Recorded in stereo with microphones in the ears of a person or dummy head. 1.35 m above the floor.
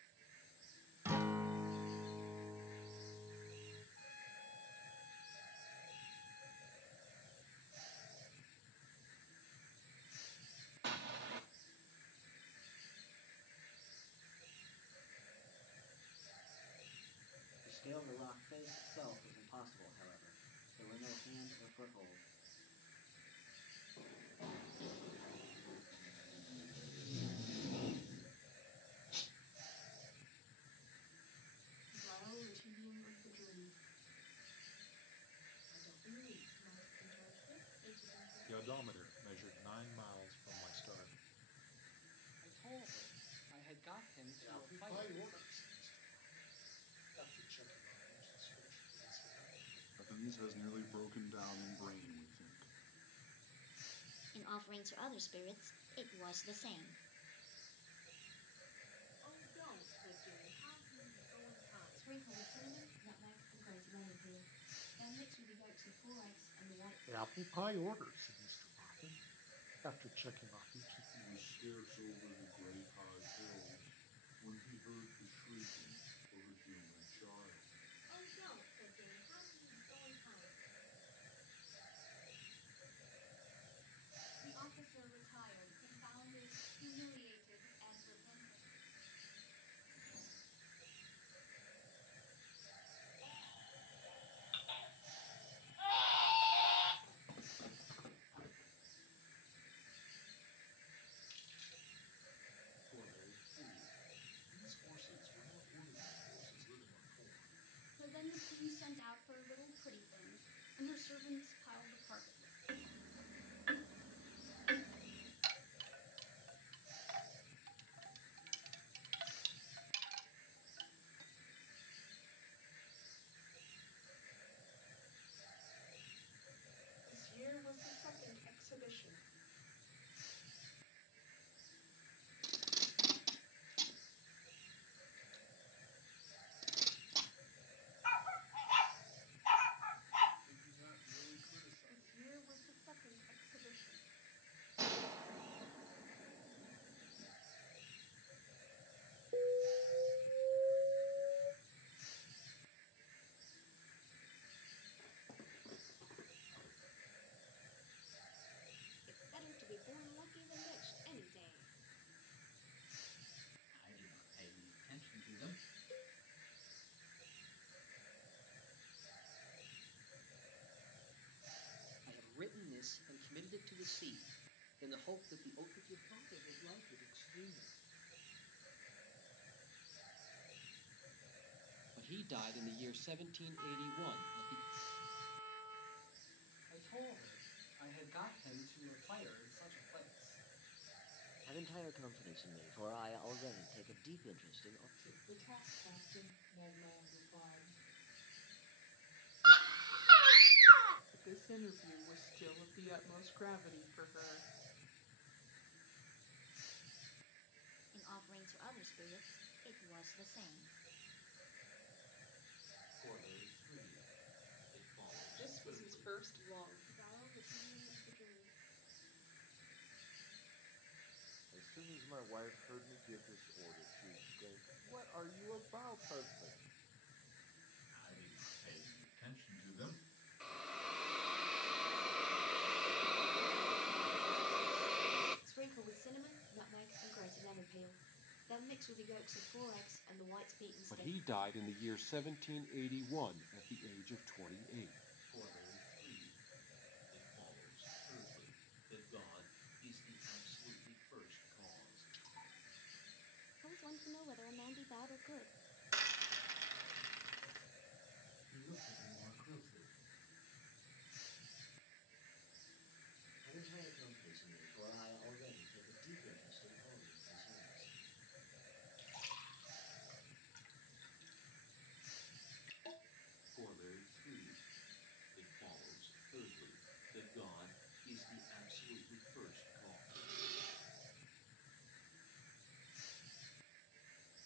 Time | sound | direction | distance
1.1 | a guitar | 10° right (ahead or behind) | 0.7 m
4.0 | a trumpet | 65° left (ahead or behind) | 6 m
10.8 | an explosion | 50° right (ahead or behind) | 0.9 m
17.6 | a man speaking | 80° left | 2.5 m
24.0 | running footsteps | 65° left (ahead or behind) | 5 m
25.9 | tape being pulled | 60° left (ahead or behind) | 8 m
31.9 | a woman speaking | 90° left | 6.5 m
35.7 | a woman speaking | 70° left (ahead or behind) | 5 m
38.5 | a man speaking | 75° left (ahead or behind) | 1.1 m
42.4 | a man speaking | 5° right (ahead or behind) | 2.0 m
44.4 | a man speaking | 70° left (ahead or behind) | 6 m
50.0 | a man speaking | 70° left (ahead or behind) | 1.3 m
54.3 | a woman speaking | 35° left (ahead or behind) | 1.4 m
59.2 | a woman speaking | 85° left | 4.5 m
62.0 | a woman speaking | 90° left | 7 m
67.1 | a man speaking | 10° right (ahead or behind) | 0.6 m
71.1 | a man speaking | 75° left (ahead or behind) | 4.5 m
78.1 | a woman speaking | 65° left (ahead or behind) | 6 m
84.4 | a woman speaking | 90° left | 3.5 m
89.8 | a whoosh | 75° left (ahead or behind) | 6.5 m
93.2 | a baby crying | 85° left | 4.5 m
97.0 | footsteps | 80° left | 7 m
101.3 | keys jangling | 60° left (ahead or behind) | 5.5 m
102.9 | a man speaking | 45° left (ahead or behind) | 4.5 m
104.5 | a man speaking | 75° left (ahead or behind) | 6.5 m
108.0 | a woman speaking | 70° left (ahead or behind) | 2.5 m
112.7 | ticking | 55° right (ahead or behind) | 0.7 m
115.4 | a chime | 55° right (ahead or behind) | 1.2 m
121.2 | cutlery clinking | 25° right (ahead or behind) | 1.5 m
127.1 | a woman speaking | 70° left (ahead or behind) | 4.5 m
132.4 | tape being pulled | 25° right (ahead or behind) | 2 m
138.0 | a dog barking | 45° left (ahead or behind) | 4 m
140.5 | a man speaking | 60° right (ahead or behind) | 1.4 m
141.9 | a woman speaking | 5° right (ahead or behind) | 1.5 m
144.8 | a gunshot | 20° right (ahead or behind) | 1.1 m
149.3 | an alarm | 40° right (ahead or behind) | 1.4 m
155.0 | footsteps | 50° left (ahead or behind) | 3.5 m
159.1 | a woman speaking | 40° left (ahead or behind) | 2.5 m
163.7 | a man speaking | 55° left (ahead or behind) | 5.5 m
165.9 | a cowbell | 35° left (ahead or behind) | 1.3 m
172.1 | a man speaking | 60° right (ahead or behind) | 0.9 m
175.8 | a woman speaking | 65° left (ahead or behind) | 1.7 m
182.0 | a man speaking | 45° right (ahead or behind) | 0.9 m
183.6 | a trumpet | 15° right (ahead or behind) | 2 m
186.7 | a man speaking | 75° left (ahead or behind) | 3.5 m
191.5 | a man speaking | 5° left (ahead or behind) | 0.6 m
195.0 | a woman speaking | 75° left (ahead or behind) | 3.5 m
199.4 | a scream | 20° right (ahead or behind) | 0.5 m
201.1 | a woman speaking | 55° left (ahead or behind) | 1.4 m
207.9 | a woman speaking | 10° left (ahead or behind) | 1.7 m
213.0 | a man speaking | 85° left | 6 m
215.4 | a woman speaking | 15° left (ahead or behind) | 2.5 m
216.9 | a woman speaking | 80° left | 3 m
221.5 | a man speaking | 15° right (ahead or behind) | 0.7 m
227.9 | a man speaking | 65° left (ahead or behind) | 8.5 m
230.4 | a hiss | centre (ahead or behind) | 0.6 m
235.5 | a woman speaking | 85° left | 2 m
240.9 | a man speaking | 15° left (ahead or behind) | 0.5 m
245.3 | a man speaking | 85° left | 4.5 m
252.1 | a splash | 70° left (ahead or behind) | 8 m
253.6 | a woman speaking | 25° left (ahead or behind) | 0.6 m
255.9 | a rattle | 20° right (ahead or behind) | 1.5 m
258.5 | a man speaking | 85° left | 5.5 m
263.4 | a man speaking | 70° left (ahead or behind) | 4.5 m
269.0 | a splash | 50° left (ahead or behind) | 2.5 m
273.5 | a man speaking | 80° left | 4.5 m
280.1 | dishes clattering | 50° right (ahead or behind) | 0.7 m